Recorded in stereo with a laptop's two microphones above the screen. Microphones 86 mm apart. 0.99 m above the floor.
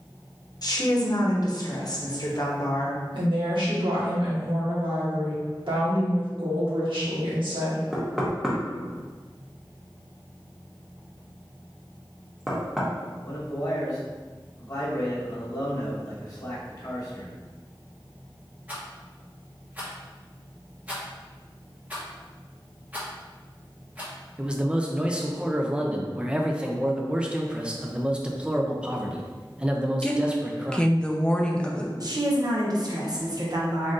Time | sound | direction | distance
0.6 | a woman speaking | 50° left (ahead or behind) | 1.0 m
3.1 | a woman speaking | 70° right (ahead or behind) | 1.7 m
7.9 | knocking | 5° right (ahead or behind) | 0.7 m
13.2 | a man speaking | 45° left (ahead or behind) | 1.3 m
18.7 | a rattle | 20° right (ahead or behind) | 1.6 m
24.4 | a man speaking | 10° right (ahead or behind) | 0.6 m
30.0 | a woman speaking | 10° left (ahead or behind) | 0.7 m
32.0 | a woman speaking | 50° right (ahead or behind) | 0.8 m